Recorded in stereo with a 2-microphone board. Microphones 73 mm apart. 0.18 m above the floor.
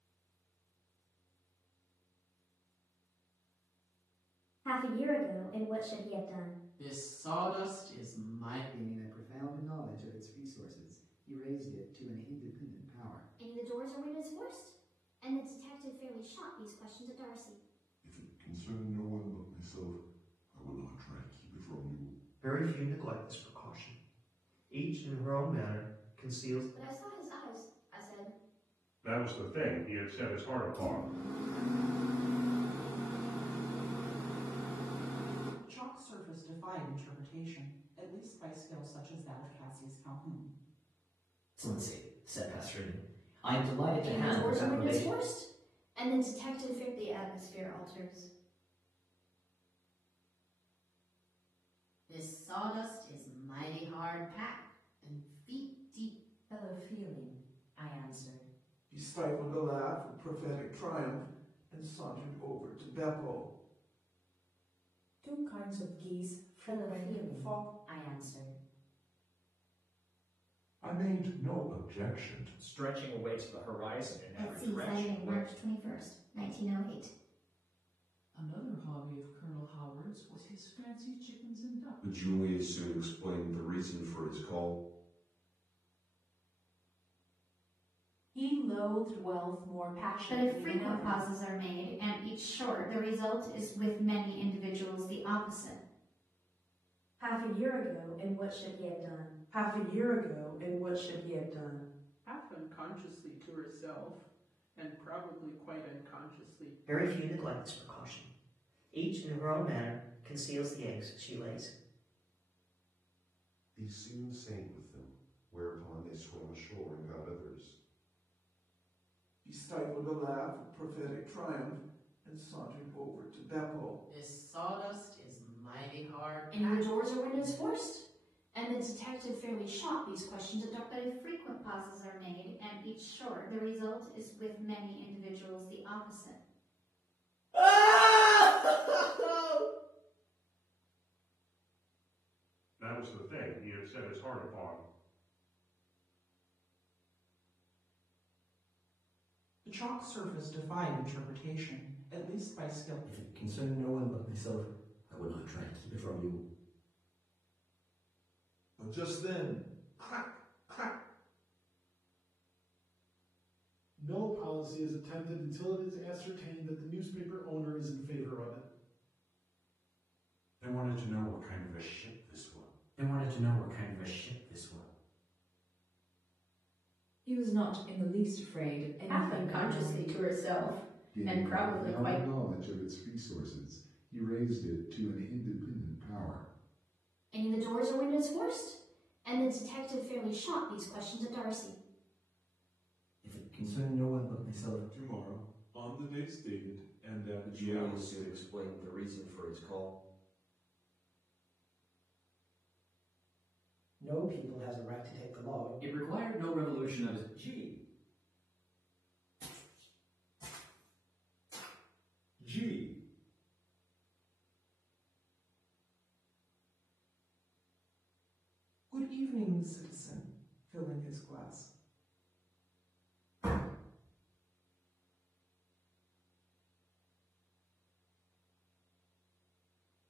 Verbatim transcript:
Half a year ago, and what should he have done? This sawdust is my... Gaining a profound knowledge of its resources, he raised it to an independent power. Any of the doors or windows forced? And the detective fairly shot these questions at Darcy. If it concerned no one but myself, I will not try to keep it from you. Very few neglect this precaution. Each, in her own manner, conceals... But I saw his eyes, I said. That was the thing he had set his heart upon. Chalk surface defied interpretation, at least by skill such as that of Cassius Calhoun. Excellency, said Passerine, I am delighted to have the windows forced, and the detective feared the atmosphere alters. This sawdust is mighty hard packed, and feet deep. Fellow feeling, I answered. He stifled a laugh of prophetic triumph, and sauntered over to Beppo. Two kinds of geese, fellow feeling, fall, I answered. I made no objection to stretching away to the horizon in every direction. March twenty-first, nineteen oh eight. Another hobby of Colonel Howard's was his fancy chickens and ducks. But Julius soon explained the reason for his call. He loathed wealth more passionately. But if frequent pauses are made, and each short, the result is with many individuals the opposite. Half a year ago, and what should he have done? Half a year ago, and what should he have done? Half unconsciously to herself, and probably quite unconsciously. Very few neglect this precaution. Each, in her own manner, conceals the eggs she lays. He soon sang with them, whereupon they swam ashore and got others. He stifled a laugh of prophetic triumph, and sauntered over to Beppo. This sawdust is mighty hard. And the doors or windows forced? And the detective fairly shot these questions at Darcy. But if frequent pauses are made, and each short, the result is with many individuals the opposite. That was the thing he had set his heart upon. The chalk surface defied interpretation, at least by skill. If it concerned no one but myself, I would not try to keep it from you. But just then, crack, crack. No policy is attempted until it is ascertained that the newspaper owner is in favor of it. They wanted to know what kind of a ship this was. They wanted to know what kind of a ship this was. He was not in the least afraid. Half unconsciously to herself, and probably quite knowledge of its resources, he raised it to an independent power. Any of the doors or windows forced? And the detective fairly shot these questions at Darcy. If it concerned no one but myself. Tomorrow, on the day stated, and that Julius soon explained the reason for his call. No people has a right to take the law. It required no revolution of his... Gee. Gee. Good evening, citizen, filling his glass.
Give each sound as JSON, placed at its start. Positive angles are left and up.
{"t": 4.7, "sound": "a woman speaking", "side_deg": 35, "distance_m": 1.9}
{"t": 6.8, "sound": "a woman speaking", "side_deg": 20, "distance_m": 1.3}
{"t": 8.7, "sound": "a man speaking", "side_deg": 0, "distance_m": 1.9}
{"t": 13.4, "sound": "a woman speaking", "side_deg": 10, "distance_m": 1.3}
{"t": 18.0, "sound": "a man speaking", "side_deg": 25, "distance_m": 1.2}
{"t": 22.4, "sound": "a man speaking", "side_deg": 20, "distance_m": 1.4}
{"t": 26.7, "sound": "a woman speaking", "side_deg": 25, "distance_m": 1.8}
{"t": 29.0, "sound": "a man speaking", "side_deg": 10, "distance_m": 1.5}
{"t": 30.7, "sound": "a microwave", "side_deg": 25, "distance_m": 0.8}
{"t": 35.6, "sound": "a woman speaking", "side_deg": 5, "distance_m": 1.8}
{"t": 41.6, "sound": "a man speaking", "side_deg": 15, "distance_m": 1.6}
{"t": 44.0, "sound": "a woman speaking", "side_deg": -5, "distance_m": 1.1}
{"t": 47.0, "sound": "a woman speaking", "side_deg": -10, "distance_m": 1.2}
{"t": 52.1, "sound": "a woman speaking", "side_deg": 30, "distance_m": 1.2}
{"t": 56.5, "sound": "a woman speaking", "side_deg": 25, "distance_m": 1.2}
{"t": 58.9, "sound": "a woman speaking", "side_deg": -20, "distance_m": 1.2}
{"t": 65.2, "sound": "a woman speaking", "side_deg": -5, "distance_m": 1.5}
{"t": 66.7, "sound": "a woman speaking", "side_deg": 20, "distance_m": 1.1}
{"t": 70.8, "sound": "a man speaking", "side_deg": 15, "distance_m": 1.0}
{"t": 72.6, "sound": "a man speaking", "side_deg": 15, "distance_m": 1.2}
{"t": 74.4, "sound": "a woman speaking", "side_deg": 40, "distance_m": 1.7}
{"t": 78.3, "sound": "a woman speaking", "side_deg": 55, "distance_m": 1.8}
{"t": 82.0, "sound": "a man speaking", "side_deg": 45, "distance_m": 1.6}
{"t": 88.3, "sound": "a woman speaking", "side_deg": 10, "distance_m": 1.0}
{"t": 90.3, "sound": "a woman speaking", "side_deg": 20, "distance_m": 1.0}
{"t": 97.2, "sound": "a woman speaking", "side_deg": -20, "distance_m": 1.7}
{"t": 99.5, "sound": "a woman speaking", "side_deg": 0, "distance_m": 1.5}
{"t": 102.3, "sound": "a woman speaking", "side_deg": 35, "distance_m": 1.4}
{"t": 106.9, "sound": "a man speaking", "side_deg": 5, "distance_m": 1.2}
{"t": 113.8, "sound": "a man speaking", "side_deg": 20, "distance_m": 1.8}
{"t": 119.5, "sound": "a woman speaking", "side_deg": -15, "distance_m": 1.1}
{"t": 124.1, "sound": "a woman speaking", "side_deg": -20, "distance_m": 1.1}
{"t": 126.5, "sound": "a woman speaking", "side_deg": 20, "distance_m": 1.7}
{"t": 130.9, "sound": "a woman speaking", "side_deg": 25, "distance_m": 1.4}
{"t": 137.5, "sound": "crying", "side_deg": 25, "distance_m": 0.7}
{"t": 142.8, "sound": "a man speaking", "side_deg": 20, "distance_m": 1.3}
{"t": 149.7, "sound": "a woman speaking", "side_deg": 15, "distance_m": 2.0}
{"t": 153.1, "sound": "a man speaking", "side_deg": 0, "distance_m": 1.5}
{"t": 158.8, "sound": "a man speaking", "side_deg": 50, "distance_m": 1.8}
{"t": 164.0, "sound": "a man speaking", "side_deg": -30, "distance_m": 1.4}
{"t": 170.6, "sound": "a man speaking", "side_deg": 25, "distance_m": 1.9}
{"t": 173.0, "sound": "a man speaking", "side_deg": 15, "distance_m": 2.0}
{"t": 177.3, "sound": "a woman speaking", "side_deg": 10, "distance_m": 1.2}
{"t": 179.1, "sound": "a woman speaking", "side_deg": -20, "distance_m": 1.4}
{"t": 181.1, "sound": "a man speaking", "side_deg": 5, "distance_m": 1.3}
{"t": 187.3, "sound": "a woman speaking", "side_deg": -5, "distance_m": 1.4}
{"t": 193.2, "sound": "a man speaking", "side_deg": 20, "distance_m": 1.3}
{"t": 194.9, "sound": "a man speaking", "side_deg": 30, "distance_m": 1.4}
{"t": 197.4, "sound": "a man speaking", "side_deg": -20, "distance_m": 1.0}
{"t": 204.0, "sound": "a man speaking", "side_deg": -10, "distance_m": 1.2}
{"t": 205.8, "sound": "a man speaking", "side_deg": -20, "distance_m": 1.2}
{"t": 207.3, "sound": "a man speaking", "side_deg": 5, "distance_m": 1.0}
{"t": 209.4, "sound": "footsteps", "side_deg": 40, "distance_m": 0.9}
{"t": 212.4, "sound": "a man speaking", "side_deg": 15, "distance_m": 1.4}
{"t": 218.9, "sound": "a woman speaking", "side_deg": -15, "distance_m": 1.2}
{"t": 223.4, "sound": "a door slam", "side_deg": -35, "distance_m": 0.8}